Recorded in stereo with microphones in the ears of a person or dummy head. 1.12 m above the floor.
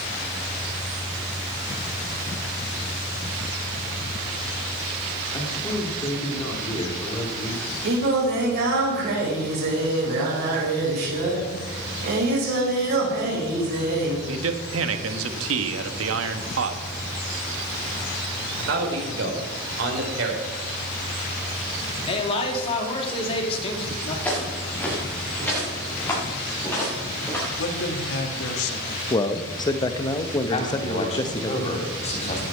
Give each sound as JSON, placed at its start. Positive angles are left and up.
{"t": 5.3, "sound": "a man speaking", "side_deg": 20, "distance_m": 2.5}
{"t": 7.8, "sound": "singing", "side_deg": -65, "distance_m": 5.0}
{"t": 14.3, "sound": "a man speaking", "side_deg": -85, "distance_m": 1.6}
{"t": 18.6, "sound": "a man speaking", "side_deg": -80, "distance_m": 4.0}
{"t": 22.1, "sound": "a man speaking", "side_deg": 35, "distance_m": 2.5}
{"t": 24.2, "sound": "footsteps", "side_deg": 10, "distance_m": 7.0}
{"t": 27.6, "sound": "a man speaking", "side_deg": 75, "distance_m": 3.0}
{"t": 29.1, "sound": "a man speaking", "side_deg": 25, "distance_m": 0.9}
{"t": 30.5, "sound": "a man speaking", "side_deg": 35, "distance_m": 3.5}